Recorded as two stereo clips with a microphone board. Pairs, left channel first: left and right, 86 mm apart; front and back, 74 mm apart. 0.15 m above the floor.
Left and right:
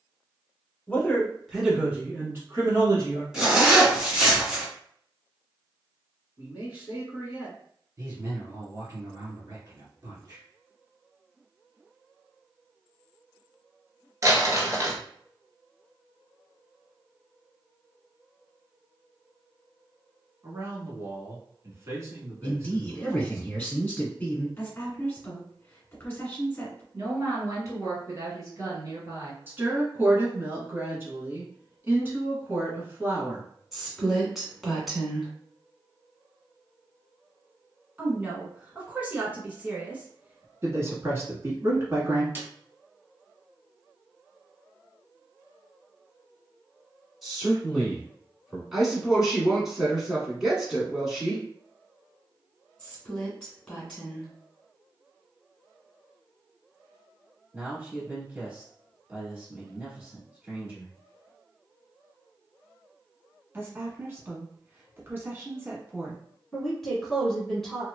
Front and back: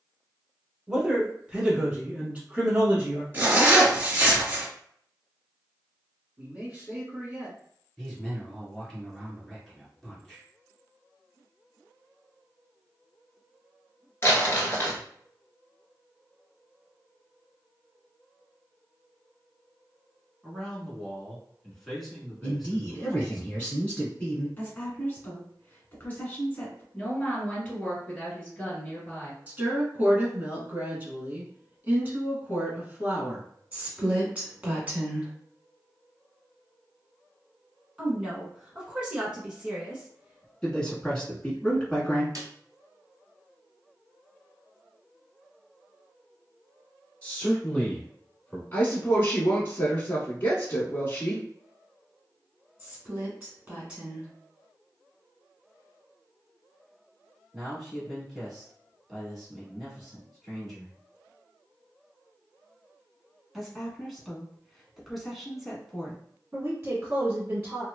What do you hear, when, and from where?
0.9 s a man speaking: 120° left, 1.0 m; by 3.2 s 115° right, 1.6 m
3.3 s a zipper: 155° right, 1.6 m
6.4 s a man speaking: 135° right, 1.7 m
8.0 s a man speaking: 80° right, 1.8 m
14.2 s crumpling: 45° right, 1.0 m
20.4 s a man speaking: 90° right, 1.3 m
22.4 s a man speaking: 40° left, 1.5 m
24.6 s a woman speaking: 40° left, 1.4 m
26.9 s a woman speaking: 70° right, 1.9 m
29.5 s a woman speaking: 135° right, 1.2 m
33.7 s a woman speaking: 175° right, 1.2 m
38.0 s a woman speaking: 125° right, 1.1 m
40.6 s a man speaking: 70° right, 1.2 m
42.4 s a snare drum: 150° right, 0.8 m
47.2 s a man speaking: 5° right, 1.2 m
48.7 s a woman speaking: 10° right, 1.1 m
52.8 s a woman speaking: 145° left, 1.5 m
57.5 s a man speaking: 95° right, 1.5 m
63.5 s a woman speaking: 90° right, 1.1 m
66.5 s a woman speaking: 175° left, 1.2 m